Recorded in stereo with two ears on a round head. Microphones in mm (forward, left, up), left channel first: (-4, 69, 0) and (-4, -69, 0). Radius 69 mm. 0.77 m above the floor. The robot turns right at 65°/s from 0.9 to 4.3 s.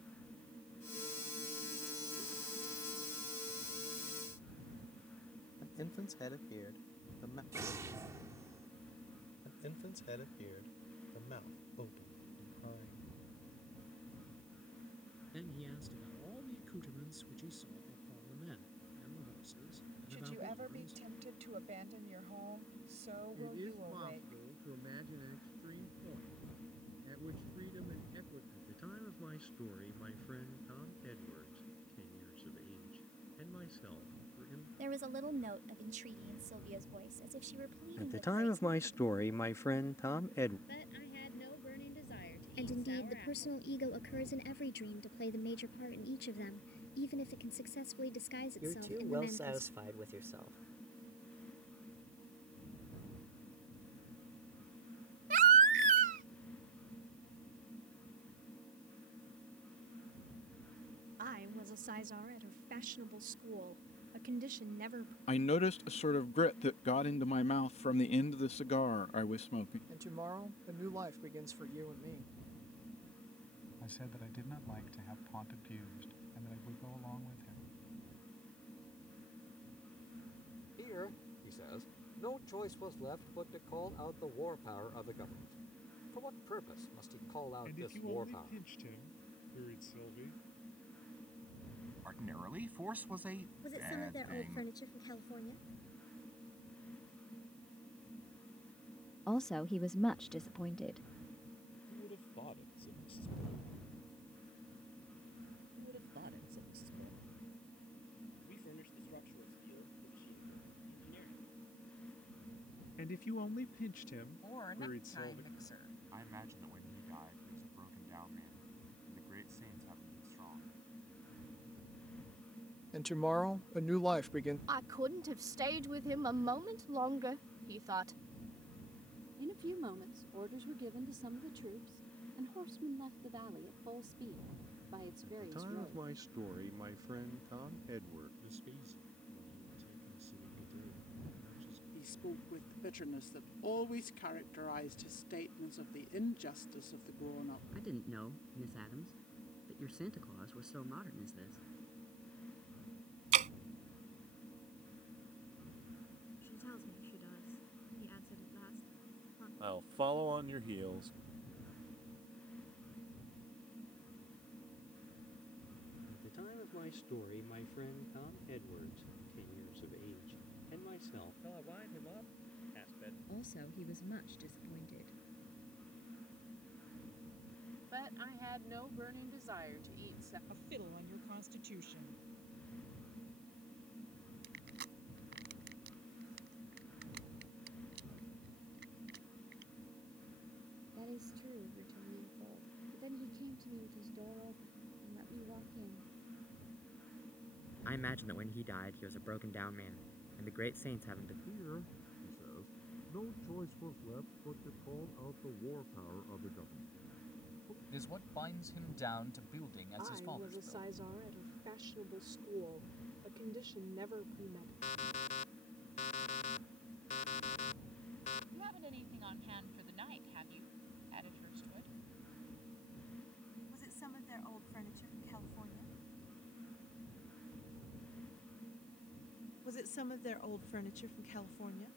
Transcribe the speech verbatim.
An infant's head appeared, the mouth. An infant's head appeared, the mouth open and crying. Then he asked about all the accoutrements which he saw upon the men and the horses. Should you ever be tempted to abandon your home, so will you awake. It is possible to imagine an extreme point at which freedom and equity. At the time of my story, my friend Tom Edwards, ten years of age, and myself were in. There was a little note of entreaty in Sylvia's voice, as if she were pleading. At the time of my story, my friend Tom Edwards. But I had no burning desire to. And indeed, the personal ego occurs in every dream to play the major part in each of them, even if it can successfully disguise itself. You're too well satisfied with yourself. I was a sizar at a fashionable school, a condition never. I noticed a sort of grit that got into my mouth from the end of the cigar I was smoking. And tomorrow, a new life begins for you and me. I said that I did not like to have Pont abused, and that I would go along with him. Here, he says, no choice was left but to call out the war power of the government. For what purpose must he call out and this war power? And if you only pinched him, queried Sylvie. Ordinarily, force was a Was it some of their thing. old furniture from California? Also, he was much disappointed. Who would have thought it, said Missus Bell. Who would have thought it, said Missus Bell. We furnished the structural steel, the machinery, engineering. And if you only pinched him, or queried Sylvie. Mixer. I imagine that when he died, he was a broken down man, and the great saints haven't been strong. And tomorrow, a new life begins. I couldn't have stayed with him a moment longer, he thought. In a few moments, orders were given to some of the troops, and horsemen left the valley at full speed by its various roads. At the time of my story, my friend Tom Edwards. Vespasian, when he had taken the city of Gadara. He spoke with the bitterness that always characterized his statements of the injustice of the grown-up. I didn't know, Miss Adams, that your Santa Claus was so modern as this. Tells me she does, he answered at last. Huh. I'll follow on your heels. At the time of my story, my friend Tom Edwards, ten years of age, and myself. Shall I wind him up? asked Ben. Also, he was much disappointed. But I had no burning desire to eat a fiddle on your constitution. That is true, returned Leopold. But then he came to me with his door open and let me walk in. I imagine that when he died, he was a broken down man, and the great saints haven't been. Here, he says, no choice was left but to call out the war power of the government. It is what binds him down to building as I his father's was a sizar at a fashionable school, a condition never premeditated. You haven't anything on hand for the night, have you? Added Hurstwood. Was it some of their old furniture from California? Was it some of their old furniture from California?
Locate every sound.
5.6 s a man speaking: 25° left (ahead or behind)
7.5 s an explosion: 20° right (ahead or behind)
9.4 s a man speaking: 50° left (ahead or behind)
15.3 s a man speaking: centre (ahead or behind)
20.1 s a woman speaking: 45° right (ahead or behind)
23.4 s a man speaking: 30° right (ahead or behind)
28.5 s a man speaking: 5° left (ahead or behind)
34.8 s a woman speaking: 50° right (ahead or behind)
38.0 s a man speaking: 20° left (ahead or behind)
40.7 s a woman speaking: 75° left (ahead or behind)
42.6 s a woman speaking: 80° left
48.6 s a man speaking: 15° right (ahead or behind)
55.3 s a baby crying: 55° right (ahead or behind)
61.2 s a woman speaking: 60° right (ahead or behind)
65.3 s a man speaking: 45° left (ahead or behind)
69.9 s a woman speaking: 20° right (ahead or behind)
73.8 s a man speaking: 10° left (ahead or behind)
80.8 s a man speaking: 30° left (ahead or behind)
87.7 s a man speaking: 60° left (ahead or behind)
92.0 s a man speaking: 10° right (ahead or behind)
93.6 s a woman speaking: 25° left (ahead or behind)
99.3 s a woman speaking: 5° left (ahead or behind)
101.9 s a man speaking: 40° left (ahead or behind)
105.8 s a man speaking: 70° right (ahead or behind)
108.5 s a man speaking: 65° left (ahead or behind)
113.0 s a man speaking: 55° left (ahead or behind)
114.4 s a woman speaking: 25° left (ahead or behind)
116.1 s a man speaking: 20° right (ahead or behind)
122.9 s a woman speaking: centre (ahead or behind)
124.7 s a woman speaking: 25° right (ahead or behind)
129.4 s a woman speaking: 30° right (ahead or behind)
135.2 s a man speaking: 25° right (ahead or behind)
138.4 s a man speaking: 45° right (ahead or behind)
141.9 s a woman speaking: 60° left (ahead or behind)
147.7 s a man speaking: 5° right (ahead or behind)
153.3 s dripping: 55° right (ahead or behind)
156.4 s a woman speaking: 15° left (ahead or behind)
159.6 s a man speaking: 30° right (ahead or behind)
166.1 s a man speaking: 50° left (ahead or behind)
171.4 s a man speaking: 10° left (ahead or behind)
173.3 s a woman speaking: 65° left (ahead or behind)
177.9 s a woman speaking: 25° right (ahead or behind)
180.5 s a woman speaking: 70° right (ahead or behind)
184.4 s crushing: 80° right
190.9 s a woman speaking: 25° right (ahead or behind)
197.8 s a man speaking: 15° left (ahead or behind)
201.5 s a man speaking: 20° left (ahead or behind)
207.9 s a man speaking: 25° left (ahead or behind)
210.0 s a woman speaking: 30° right (ahead or behind)
214.8 s an alarm clock: 50° left (ahead or behind)
218.5 s a woman speaking: 40° right (ahead or behind)
223.7 s a woman speaking: 20° left (ahead or behind)
229.7 s a woman speaking: 50° left (ahead or behind)